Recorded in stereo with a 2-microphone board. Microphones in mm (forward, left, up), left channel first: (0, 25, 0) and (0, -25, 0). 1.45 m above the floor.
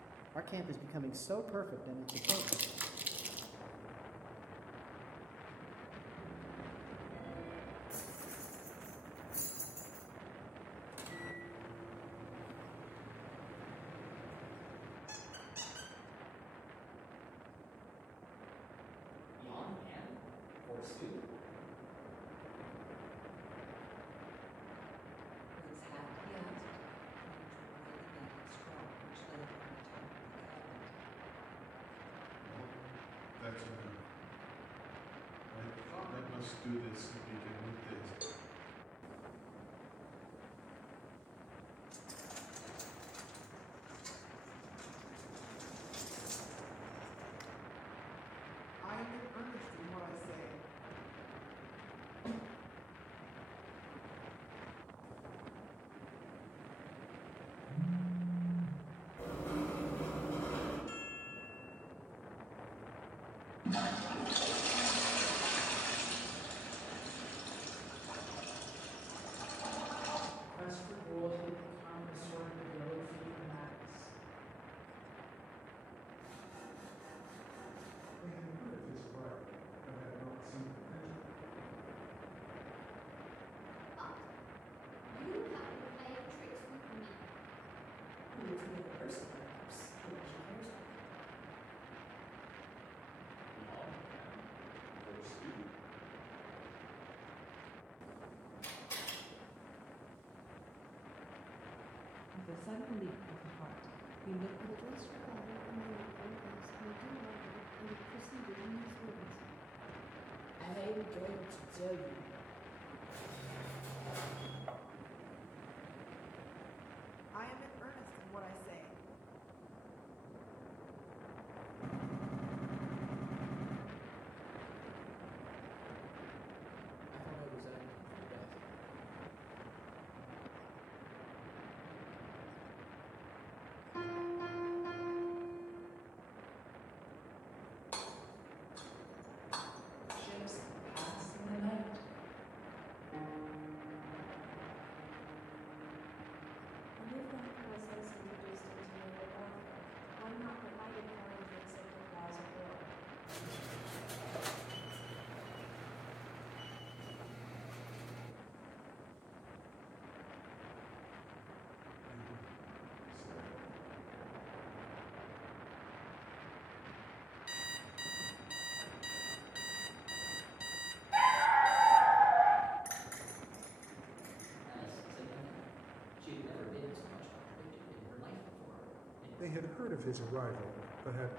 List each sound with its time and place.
0.3 s a man speaking: 80° right, 0.6 m
2.1 s crumpling: 35° right (ahead or behind), 0.5 m
6.2 s a piano: 65° left (ahead or behind), 3.5 m
7.9 s keys jangling: 75° left (ahead or behind), 1.9 m
10.9 s a microwave: 50° right (ahead or behind), 0.9 m
15.1 s a squeak: 55° right (ahead or behind), 1.5 m
19.4 s a man speaking: 65° left (ahead or behind), 5 m
25.6 s a woman speaking: 25° left (ahead or behind), 2.5 m
32.5 s a man speaking: 35° left (ahead or behind), 2.5 m
38.2 s a cowbell: 25° right (ahead or behind), 0.6 m
41.9 s a dropped coin: 15° left (ahead or behind), 0.8 m
48.8 s a woman speaking: 55° left (ahead or behind), 1.4 m
52.2 s a snare drum: 60° left (ahead or behind), 1.6 m
57.7 s a phone buzzing: 20° left (ahead or behind), 2 m
59.2 s writing: 85° left, 4.5 m
60.9 s a chime: 75° left (ahead or behind), 1.2 m
63.6 s a toilet flushing: 45° left (ahead or behind), 1.7 m
70.4 s a woman speaking: 20° right (ahead or behind), 3 m
76.2 s sawing: 25° left (ahead or behind), 3.5 m
78.2 s a man speaking: 5° left (ahead or behind), 2 m
84.0 s a woman speaking: 20° left (ahead or behind), 4.5 m
88.3 s a woman speaking: 40° left (ahead or behind), 3.5 m
93.5 s a man speaking: 85° left, 3.5 m
98.6 s a camera shutter: 80° left, 4 m
102.3 s a woman speaking: 20° left (ahead or behind), 0.7 m
104.6 s a woman speaking: 25° right (ahead or behind), 1.3 m
110.6 s a man speaking: 45° left (ahead or behind), 1.0 m
113.1 s a squeak: 65° left (ahead or behind), 3.5 m
114.7 s tapping: 35° right (ahead or behind), 0.7 m
117.3 s a woman speaking: 45° left (ahead or behind), 0.9 m
121.8 s a gunshot: 15° left (ahead or behind), 2 m
127.1 s a man speaking: 75° right (ahead or behind), 1.2 m
133.9 s a piano: 75° left (ahead or behind), 2.5 m
137.9 s hammering: 40° left (ahead or behind), 1.7 m
140.2 s a woman speaking: 50° left (ahead or behind), 5 m
143.1 s a piano: 40° right (ahead or behind), 1.1 m
147.0 s a woman speaking: 80° left, 2.5 m
153.3 s a squeak: 5° left (ahead or behind), 0.6 m
162.1 s a man speaking: 35° left (ahead or behind), 3.5 m
167.5 s an alarm clock: 20° right (ahead or behind), 0.6 m
171.1 s a dog barking: 15° right (ahead or behind), 3 m
172.8 s a bell: 60° left (ahead or behind), 4 m
174.7 s a man speaking: 20° right (ahead or behind), 3.5 m
179.4 s a man speaking: 60° right (ahead or behind), 0.7 m